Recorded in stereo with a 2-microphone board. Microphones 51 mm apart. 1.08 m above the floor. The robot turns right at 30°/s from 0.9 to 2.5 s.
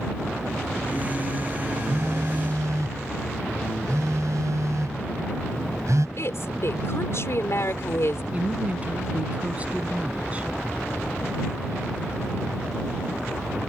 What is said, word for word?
It's the country America is. In winter, we coasted much.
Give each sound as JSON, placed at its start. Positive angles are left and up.
{"t": 1.9, "sound": "a phone buzzing", "side_deg": -70}
{"t": 6.2, "sound": "a woman speaking", "side_deg": 60}
{"t": 8.3, "sound": "a woman speaking", "side_deg": -25}